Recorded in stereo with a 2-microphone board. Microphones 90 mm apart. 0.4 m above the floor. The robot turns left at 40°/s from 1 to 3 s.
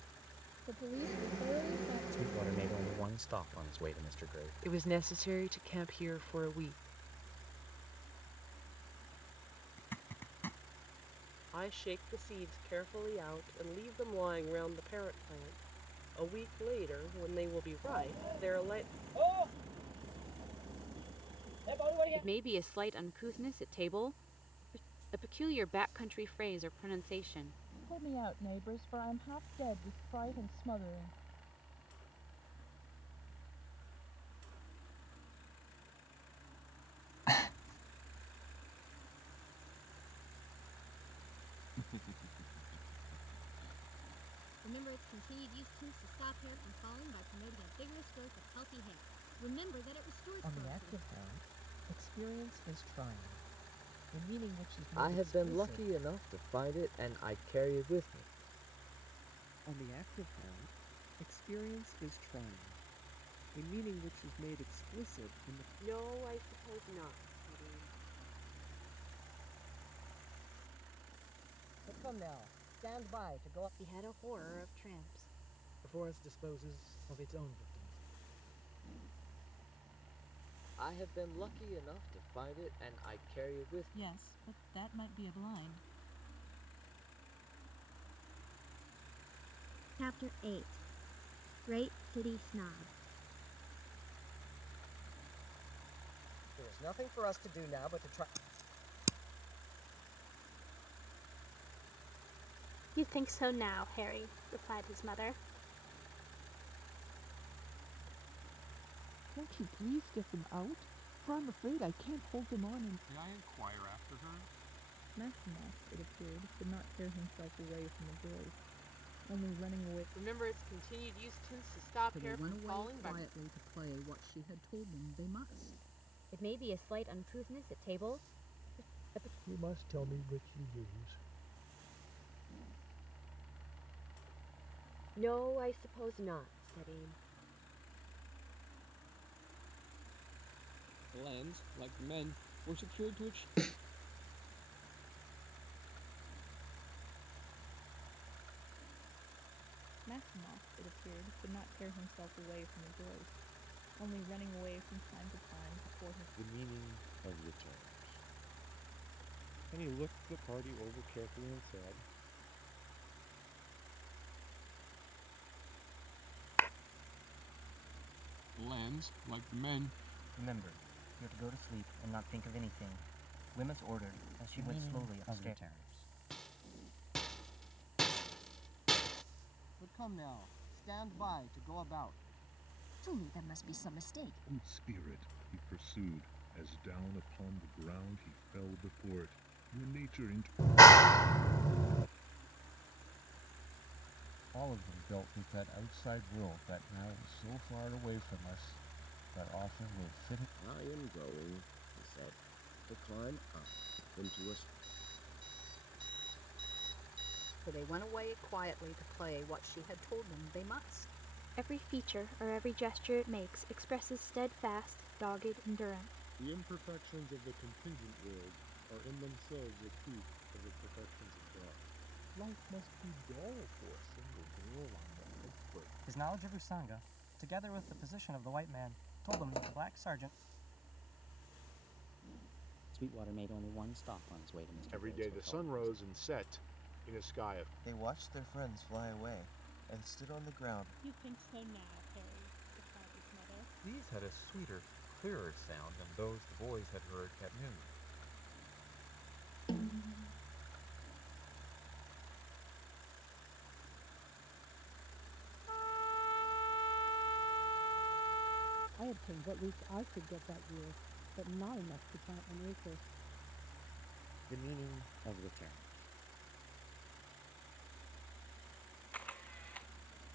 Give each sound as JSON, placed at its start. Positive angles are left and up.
{"t": 0.7, "sound": "a woman speaking", "azimuth_deg": -30}
{"t": 2.1, "sound": "a man speaking", "azimuth_deg": -130}
{"t": 4.6, "sound": "a woman speaking", "side_deg": -15}
{"t": 9.8, "sound": "a zipper", "side_deg": 20}
{"t": 11.5, "sound": "a woman speaking", "side_deg": 5}
{"t": 17.8, "sound": "a shout", "side_deg": -60}
{"t": 22.1, "sound": "a woman speaking", "side_deg": -15}
{"t": 27.9, "sound": "a woman speaking", "side_deg": 65}
{"t": 37.3, "sound": "breathing", "side_deg": 35}
{"t": 41.8, "sound": "laughter", "side_deg": 60}
{"t": 44.6, "sound": "a woman speaking", "side_deg": 75}
{"t": 50.4, "sound": "a man speaking", "side_deg": -55}
{"t": 55.0, "sound": "a man speaking", "side_deg": -35}
{"t": 59.7, "sound": "a man speaking", "side_deg": 30}
{"t": 65.8, "sound": "a woman speaking", "side_deg": -15}
{"t": 71.9, "sound": "a man speaking", "side_deg": -15}
{"t": 73.8, "sound": "a woman speaking", "side_deg": 10}
{"t": 75.8, "sound": "a man speaking", "side_deg": -5}
{"t": 80.8, "sound": "a man speaking", "side_deg": 10}
{"t": 83.9, "sound": "a woman speaking", "side_deg": 70}
{"t": 90.0, "sound": "a woman speaking", "side_deg": -10}
{"t": 96.6, "sound": "a man speaking", "side_deg": 40}
{"t": 98.3, "sound": "scissors", "side_deg": -35}
{"t": 103.0, "sound": "a woman speaking", "side_deg": 30}
{"t": 109.4, "sound": "a woman speaking", "side_deg": -10}
{"t": 113.1, "sound": "a man speaking", "side_deg": -45}
{"t": 115.2, "sound": "a woman speaking", "side_deg": -25}
{"t": 120.2, "sound": "a woman speaking", "side_deg": 15}
{"t": 122.1, "sound": "a woman speaking", "side_deg": -45}
{"t": 126.3, "sound": "a woman speaking", "side_deg": -25}
{"t": 129.5, "sound": "a man speaking", "side_deg": -40}
{"t": 135.2, "sound": "a woman speaking", "side_deg": 15}
{"t": 141.1, "sound": "a man speaking", "side_deg": -80}
{"t": 143.6, "sound": "a snare drum", "side_deg": 10}
{"t": 150.1, "sound": "a woman speaking", "side_deg": 20}
{"t": 156.4, "sound": "a man speaking", "side_deg": 80}
{"t": 159.7, "sound": "a man speaking", "side_deg": 15}
{"t": 166.6, "sound": "a clap", "side_deg": 25}
{"t": 168.6, "sound": "a man speaking", "side_deg": -70}
{"t": 170.4, "sound": "a man speaking", "side_deg": -25}
{"t": 174.6, "sound": "a man speaking", "side_deg": -10}
{"t": 176.3, "sound": "a rattle", "side_deg": 5}
{"t": 179.8, "sound": "a man speaking", "side_deg": 40}
{"t": 183.0, "sound": "a woman speaking", "side_deg": 45}
{"t": 184.5, "sound": "a man speaking", "side_deg": -10}
{"t": 190.6, "sound": "a clap", "side_deg": 40}
{"t": 194.5, "sound": "a man speaking", "side_deg": 55}
{"t": 200.6, "sound": "a man speaking", "side_deg": 70}
{"t": 203.7, "sound": "an alarm clock", "side_deg": -60}
{"t": 207.7, "sound": "a woman speaking", "side_deg": 30}
{"t": 211.6, "sound": "a woman speaking", "side_deg": -15}
{"t": 216.4, "sound": "a man speaking", "side_deg": -55}
{"t": 222.3, "sound": "a man speaking", "side_deg": -45}
{"t": 226.1, "sound": "a man speaking", "side_deg": -35}
{"t": 229.3, "sound": "a drawer", "side_deg": 80}
{"t": 232.9, "sound": "a man speaking", "side_deg": 0}
{"t": 234.9, "sound": "a man speaking", "side_deg": -10}
{"t": 237.8, "sound": "a man speaking", "side_deg": 50}
{"t": 241.0, "sound": "a woman speaking", "side_deg": -80}
{"t": 243.8, "sound": "a man speaking", "side_deg": 30}
{"t": 249.7, "sound": "a snare drum", "side_deg": 55}
{"t": 255.7, "sound": "a trumpet", "side_deg": 65}
{"t": 259.0, "sound": "a woman speaking", "side_deg": 0}
{"t": 264.5, "sound": "a man speaking", "side_deg": 30}
{"t": 269.1, "sound": "a camera shutter", "side_deg": 15}